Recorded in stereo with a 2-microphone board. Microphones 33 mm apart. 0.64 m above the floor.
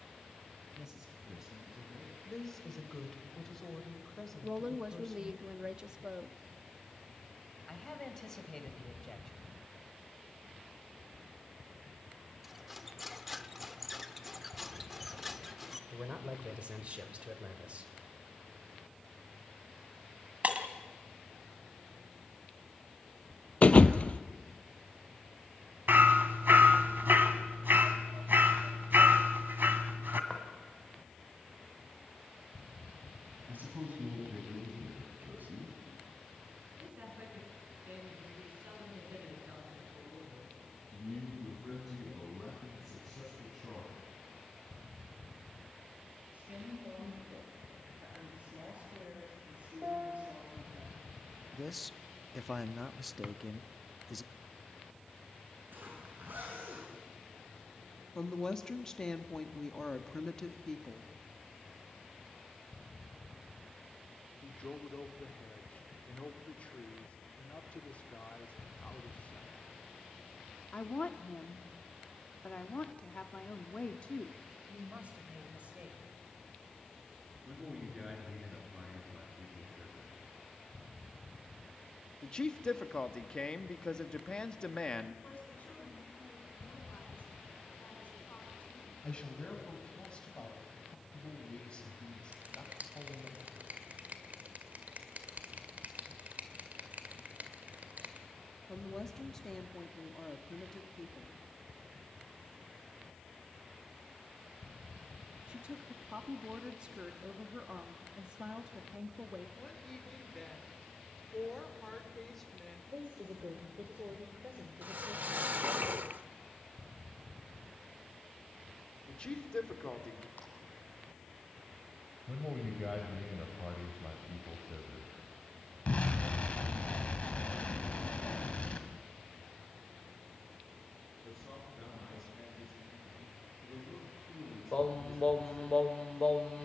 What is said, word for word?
Roland was relieved when Rachel spoke. I have anticipated the objection. We were not likely to send ships to Atlantis. This, if I am not mistaken, is from the Western standpoint, we are a primitive people. He drove it over the hedge, and over the trees, and up to the skies, and out of sight. I want him, but I want to have my own way, too. You must have made a mistake. We're going to guide me in a fire my people driven. The chief difficulty came because of Japan's demand. I shall therefore cast about comfortable ways and deeds not falling apart. From the Western standpoint, we are a primitive people. She took the poppy-bordered skirt over her arm and smiled her thankful way. One evening then, four hard-faced men... This is a good disordered present to the person. The chief difficulty... When will you guide me in the parties my people feathered? The soft brown ice pack is empty, but a little cool... Boom, boom, boom, boom.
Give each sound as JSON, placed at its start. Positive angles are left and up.
{"t": 0.8, "sound": "a man speaking", "side_deg": -15, "distance_m": 7.0}
{"t": 2.2, "sound": "a woman speaking", "side_deg": 10, "distance_m": 3.0}
{"t": 4.4, "sound": "a woman speaking", "side_deg": -25, "distance_m": 1.1}
{"t": 7.7, "sound": "a man speaking", "side_deg": 15, "distance_m": 3.0}
{"t": 12.4, "sound": "cutlery clinking", "side_deg": -10, "distance_m": 1.1}
{"t": 15.9, "sound": "a man speaking", "side_deg": -35, "distance_m": 2.5}
{"t": 20.4, "sound": "breaking glass", "side_deg": -45, "distance_m": 2.0}
{"t": 23.6, "sound": "a thud", "side_deg": 40, "distance_m": 1.0}
{"t": 25.9, "sound": "hammering", "side_deg": -75, "distance_m": 1.7}
{"t": 30.3, "sound": "footsteps", "side_deg": 10, "distance_m": 4.5}
{"t": 33.5, "sound": "a man speaking", "side_deg": -70, "distance_m": 5.5}
{"t": 36.8, "sound": "a man speaking", "side_deg": -70, "distance_m": 9.5}
{"t": 40.9, "sound": "a man speaking", "side_deg": 0, "distance_m": 5.5}
{"t": 46.3, "sound": "a woman speaking", "side_deg": -50, "distance_m": 10.0}
{"t": 49.8, "sound": "a piano", "side_deg": -40, "distance_m": 1.6}
{"t": 51.5, "sound": "a man speaking", "side_deg": 0, "distance_m": 0.6}
{"t": 53.2, "sound": "a drawer", "side_deg": -30, "distance_m": 1.5}
{"t": 55.7, "sound": "a zipper", "side_deg": -70, "distance_m": 6.5}
{"t": 58.1, "sound": "a woman speaking", "side_deg": 20, "distance_m": 1.2}
{"t": 64.4, "sound": "a man speaking", "side_deg": 45, "distance_m": 1.9}
{"t": 70.7, "sound": "a woman speaking", "side_deg": 40, "distance_m": 1.1}
{"t": 74.7, "sound": "a woman speaking", "side_deg": -45, "distance_m": 3.5}
{"t": 77.5, "sound": "a man speaking", "side_deg": -15, "distance_m": 7.5}
{"t": 82.2, "sound": "a man speaking", "side_deg": 25, "distance_m": 1.1}
{"t": 85.2, "sound": "a woman speaking", "side_deg": 50, "distance_m": 7.0}
{"t": 89.0, "sound": "a man speaking", "side_deg": 30, "distance_m": 5.0}
{"t": 92.3, "sound": "a finger snap", "side_deg": -55, "distance_m": 2.0}
{"t": 98.7, "sound": "a woman speaking", "side_deg": 15, "distance_m": 1.4}
{"t": 105.5, "sound": "a woman speaking", "side_deg": -35, "distance_m": 1.3}
{"t": 109.6, "sound": "a woman speaking", "side_deg": 10, "distance_m": 2.0}
{"t": 112.9, "sound": "a woman speaking", "side_deg": -70, "distance_m": 2.0}
{"t": 114.8, "sound": "a whoosh", "side_deg": -60, "distance_m": 0.6}
{"t": 119.1, "sound": "a man speaking", "side_deg": 30, "distance_m": 2.0}
{"t": 120.4, "sound": "a clap", "side_deg": 60, "distance_m": 4.5}
{"t": 122.3, "sound": "a man speaking", "side_deg": -5, "distance_m": 2.5}
{"t": 125.9, "sound": "an explosion", "side_deg": 40, "distance_m": 2.5}
{"t": 131.2, "sound": "a man speaking", "side_deg": -5, "distance_m": 7.5}
{"t": 134.7, "sound": "singing", "side_deg": 30, "distance_m": 1.6}